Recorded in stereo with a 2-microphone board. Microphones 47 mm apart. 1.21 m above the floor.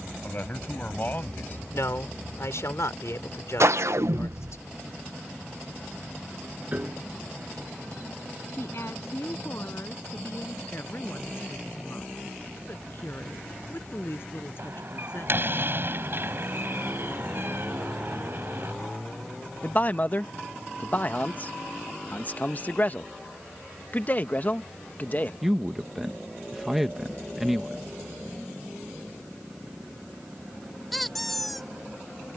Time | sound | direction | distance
0.2 | a man speaking | 40° left (ahead or behind) | ?
1.7 | a man speaking | 80° left | ?
3.6 | a whoosh | 75° right (ahead or behind) | ?
6.7 | a piano | 30° right (ahead or behind) | ?
8.6 | a woman speaking | 60° left (ahead or behind) | ?
10.7 | a woman speaking | 50° left (ahead or behind) | ?
14.6 | a door slam | 50° right (ahead or behind) | ?
19.6 | a man speaking | 35° left (ahead or behind) | ?
25.4 | a man speaking | 5° right (ahead or behind) | ?
30.9 | a squeak | 5° left (ahead or behind) | ?